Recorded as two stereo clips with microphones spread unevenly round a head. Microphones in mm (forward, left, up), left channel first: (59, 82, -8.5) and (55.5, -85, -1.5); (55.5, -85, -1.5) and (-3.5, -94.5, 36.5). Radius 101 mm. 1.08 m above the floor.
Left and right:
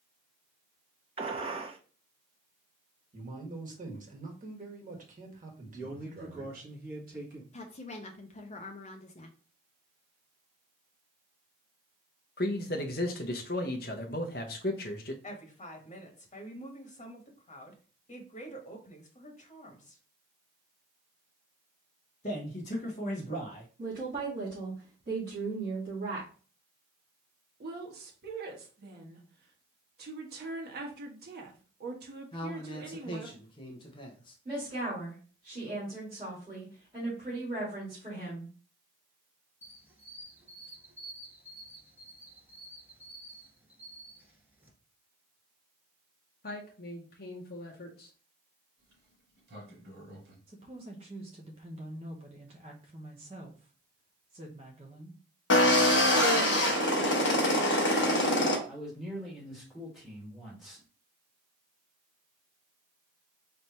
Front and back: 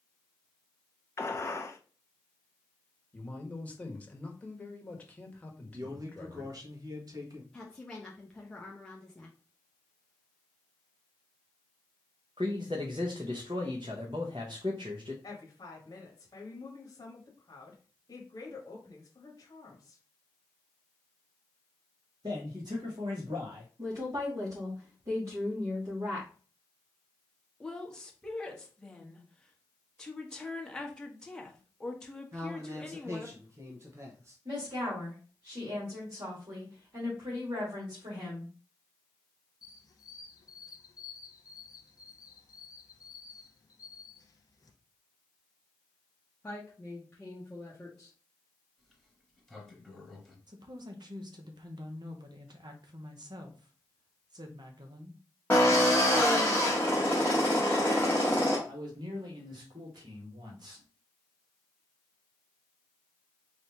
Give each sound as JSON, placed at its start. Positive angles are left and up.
{"t": 1.2, "sound": "a gunshot", "azimuth_deg": -35, "distance_m": 0.9}
{"t": 3.1, "sound": "a man speaking", "azimuth_deg": -50, "distance_m": 1.6}
{"t": 5.7, "sound": "a man speaking", "azimuth_deg": -140, "distance_m": 1.7}
{"t": 7.5, "sound": "a woman speaking", "azimuth_deg": 50, "distance_m": 0.6}
{"t": 12.4, "sound": "a man speaking", "azimuth_deg": 135, "distance_m": 0.6}
{"t": 15.2, "sound": "a woman speaking", "azimuth_deg": 35, "distance_m": 1.1}
{"t": 22.2, "sound": "a man speaking", "azimuth_deg": 135, "distance_m": 1.4}
{"t": 23.8, "sound": "a woman speaking", "azimuth_deg": -140, "distance_m": 2.0}
{"t": 27.6, "sound": "a woman speaking", "azimuth_deg": -65, "distance_m": 1.3}
{"t": 32.3, "sound": "a man speaking", "azimuth_deg": 115, "distance_m": 0.7}
{"t": 34.5, "sound": "a woman speaking", "azimuth_deg": -160, "distance_m": 1.9}
{"t": 39.6, "sound": "a squeak", "azimuth_deg": -25, "distance_m": 1.2}
{"t": 46.4, "sound": "a woman speaking", "azimuth_deg": 70, "distance_m": 0.8}
{"t": 48.8, "sound": "a sliding door", "azimuth_deg": -95, "distance_m": 2.5}
{"t": 50.5, "sound": "a woman speaking", "azimuth_deg": -155, "distance_m": 0.9}
{"t": 55.5, "sound": "a drill", "azimuth_deg": 100, "distance_m": 0.9}
{"t": 58.7, "sound": "a man speaking", "azimuth_deg": 180, "distance_m": 1.3}